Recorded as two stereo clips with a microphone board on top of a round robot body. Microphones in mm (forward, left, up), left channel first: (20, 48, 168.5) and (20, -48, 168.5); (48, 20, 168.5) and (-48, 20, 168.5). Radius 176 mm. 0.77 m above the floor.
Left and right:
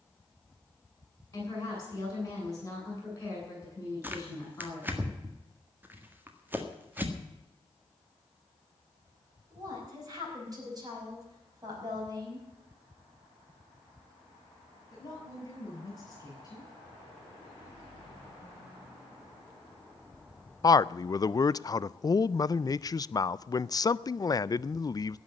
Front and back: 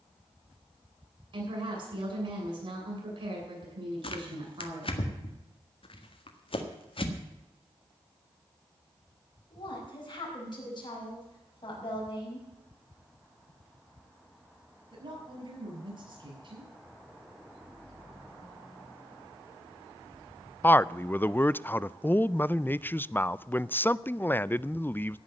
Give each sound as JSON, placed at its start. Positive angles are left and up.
{"t": 1.3, "sound": "a woman speaking", "azimuth_deg": 150, "distance_m": 9.0}
{"t": 4.0, "sound": "tearing paper", "azimuth_deg": -20, "distance_m": 1.8}
{"t": 9.5, "sound": "a woman speaking", "azimuth_deg": -40, "distance_m": 5.5}
{"t": 14.9, "sound": "a woman speaking", "azimuth_deg": 145, "distance_m": 7.5}
{"t": 20.6, "sound": "a man speaking", "azimuth_deg": 65, "distance_m": 0.5}